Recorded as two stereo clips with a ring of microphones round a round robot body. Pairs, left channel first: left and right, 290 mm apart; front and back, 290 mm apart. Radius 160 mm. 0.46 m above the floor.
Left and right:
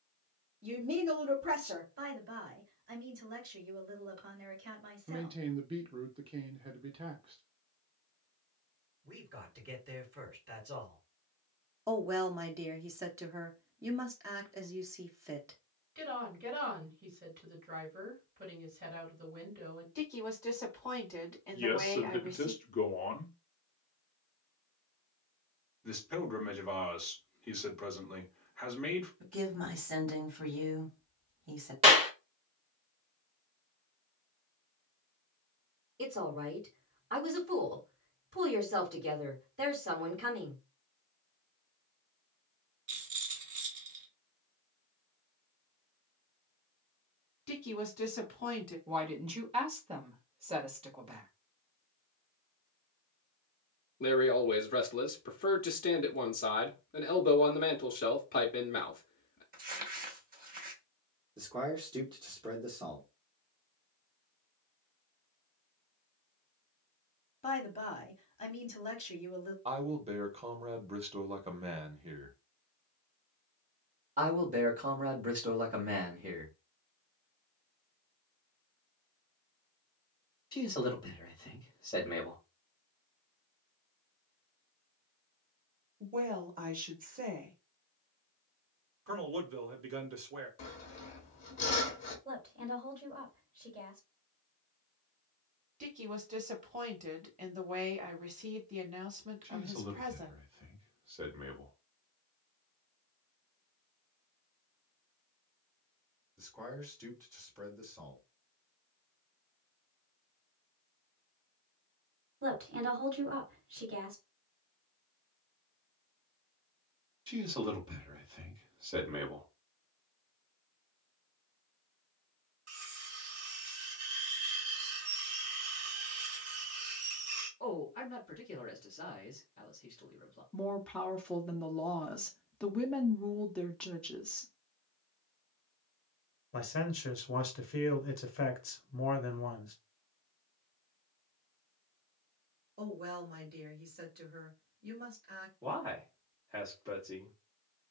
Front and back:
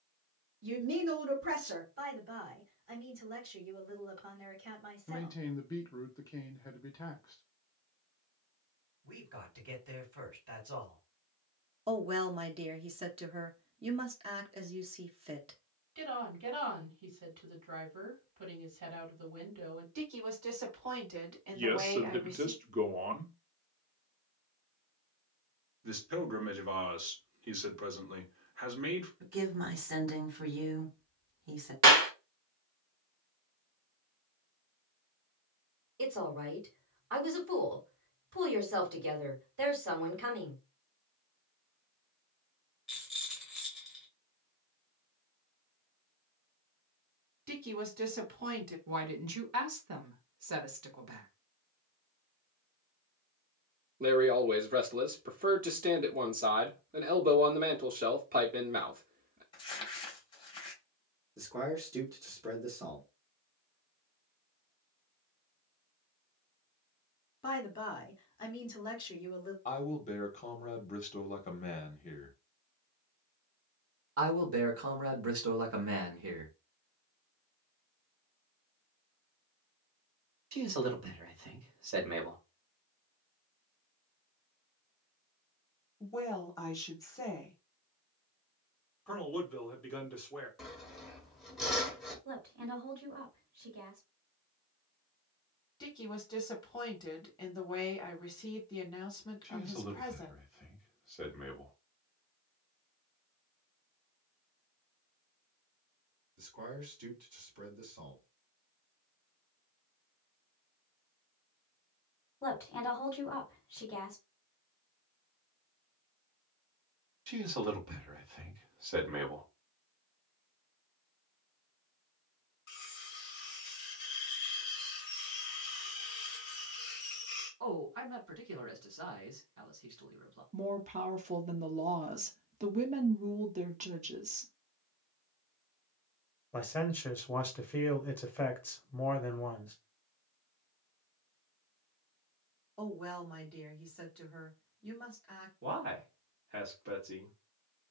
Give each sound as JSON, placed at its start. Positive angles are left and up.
{"t": 0.6, "sound": "a woman speaking", "azimuth_deg": -155, "distance_m": 1.7}
{"t": 2.0, "sound": "a woman speaking", "azimuth_deg": -140, "distance_m": 1.8}
{"t": 5.1, "sound": "a man speaking", "azimuth_deg": -55, "distance_m": 0.7}
{"t": 9.0, "sound": "a man speaking", "azimuth_deg": -145, "distance_m": 2.5}
{"t": 11.9, "sound": "a woman speaking", "azimuth_deg": -155, "distance_m": 0.8}
{"t": 15.9, "sound": "a woman speaking", "azimuth_deg": -150, "distance_m": 2.5}
{"t": 19.9, "sound": "a woman speaking", "azimuth_deg": 170, "distance_m": 1.8}
{"t": 21.5, "sound": "a man speaking", "azimuth_deg": 135, "distance_m": 0.9}
{"t": 25.8, "sound": "a man speaking", "azimuth_deg": 175, "distance_m": 1.4}
{"t": 29.2, "sound": "a woman speaking", "azimuth_deg": -155, "distance_m": 2.5}
{"t": 31.8, "sound": "a clap", "azimuth_deg": -160, "distance_m": 1.5}
{"t": 36.0, "sound": "a woman speaking", "azimuth_deg": -145, "distance_m": 2.5}
{"t": 42.9, "sound": "a rattle", "azimuth_deg": -90, "distance_m": 1.4}
{"t": 47.5, "sound": "a woman speaking", "azimuth_deg": 135, "distance_m": 1.4}
{"t": 48.9, "sound": "a woman speaking", "azimuth_deg": -160, "distance_m": 1.2}
{"t": 54.0, "sound": "a man speaking", "azimuth_deg": 135, "distance_m": 1.0}
{"t": 59.5, "sound": "crumpling", "azimuth_deg": -60, "distance_m": 1.0}
{"t": 61.4, "sound": "a man speaking", "azimuth_deg": -125, "distance_m": 1.1}
{"t": 67.4, "sound": "a woman speaking", "azimuth_deg": 55, "distance_m": 1.2}
{"t": 69.7, "sound": "a man speaking", "azimuth_deg": -40, "distance_m": 0.8}
{"t": 74.2, "sound": "a man speaking", "azimuth_deg": -150, "distance_m": 1.4}
{"t": 80.5, "sound": "a man speaking", "azimuth_deg": 165, "distance_m": 1.8}
{"t": 86.0, "sound": "a woman speaking", "azimuth_deg": -65, "distance_m": 1.1}
{"t": 89.1, "sound": "a man speaking", "azimuth_deg": -85, "distance_m": 1.3}
{"t": 90.6, "sound": "sawing", "azimuth_deg": 90, "distance_m": 1.4}
{"t": 92.2, "sound": "a woman speaking", "azimuth_deg": -160, "distance_m": 2.5}
{"t": 95.8, "sound": "a woman speaking", "azimuth_deg": -60, "distance_m": 1.2}
{"t": 99.4, "sound": "a man speaking", "azimuth_deg": -90, "distance_m": 1.4}
{"t": 106.4, "sound": "a man speaking", "azimuth_deg": -170, "distance_m": 2.5}
{"t": 112.4, "sound": "a woman speaking", "azimuth_deg": -80, "distance_m": 1.7}
{"t": 117.3, "sound": "a man speaking", "azimuth_deg": -165, "distance_m": 1.9}
{"t": 122.7, "sound": "cutlery clinking", "azimuth_deg": -60, "distance_m": 1.1}
{"t": 127.6, "sound": "a man speaking", "azimuth_deg": 150, "distance_m": 1.8}
{"t": 130.5, "sound": "a woman speaking", "azimuth_deg": 175, "distance_m": 0.7}
{"t": 136.5, "sound": "a man speaking", "azimuth_deg": 80, "distance_m": 1.1}
{"t": 142.8, "sound": "a woman speaking", "azimuth_deg": -80, "distance_m": 1.5}
{"t": 145.6, "sound": "a man speaking", "azimuth_deg": -160, "distance_m": 1.6}